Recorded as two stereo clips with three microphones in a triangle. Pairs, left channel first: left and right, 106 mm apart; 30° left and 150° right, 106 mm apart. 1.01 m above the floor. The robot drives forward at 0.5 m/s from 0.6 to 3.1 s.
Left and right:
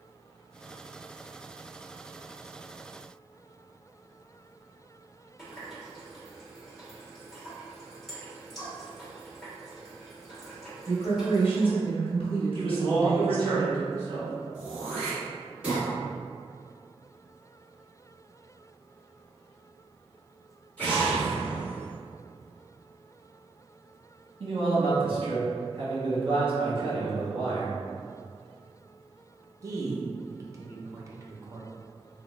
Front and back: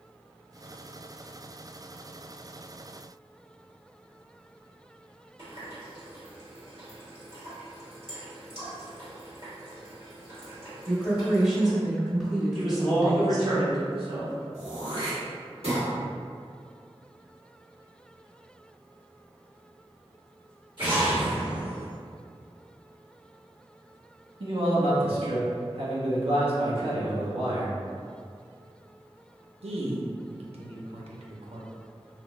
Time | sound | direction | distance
5.4 | a running tap | 175° left | 1.3 m
10.8 | a woman speaking | 125° left | 1.0 m
12.6 | a man speaking | 135° right | 1.5 m
14.5 | throat clearing | 170° right | 1.7 m
20.8 | an explosion | 170° left | 1.8 m
24.4 | a man speaking | 125° right | 0.9 m
29.6 | a man speaking | 150° right | 0.6 m